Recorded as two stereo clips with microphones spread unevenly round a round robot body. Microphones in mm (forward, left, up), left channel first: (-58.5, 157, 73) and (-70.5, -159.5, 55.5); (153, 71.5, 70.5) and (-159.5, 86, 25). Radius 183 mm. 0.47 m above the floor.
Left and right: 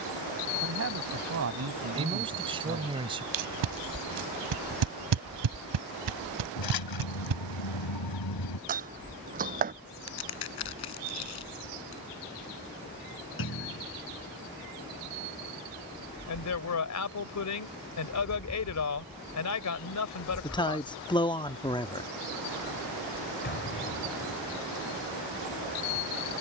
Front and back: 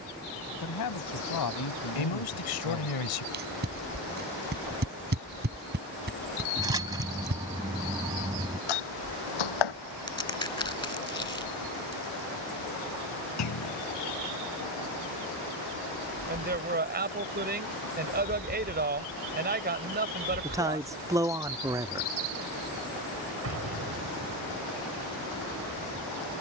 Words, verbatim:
But habits of thought A independently most control. extraordinary sur- And there were a apple pudding, and Ugug ate it all, and I got nothing but a The tides flow on forever.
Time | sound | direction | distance
0.6 | a man speaking | 40° right | ?
1.9 | a man speaking | 15° right | ?
3.3 | tape being pulled | 120° right | ?
6.6 | a splash | 100° left | ?
8.7 | a door slam | 25° right | ?
10.1 | a crack | 75° left | ?
13.4 | a clunk | 35° left | ?
16.3 | a man speaking | 120° left | ?
20.4 | a man speaking | 150° left | ?
23.4 | an explosion | 145° left | ?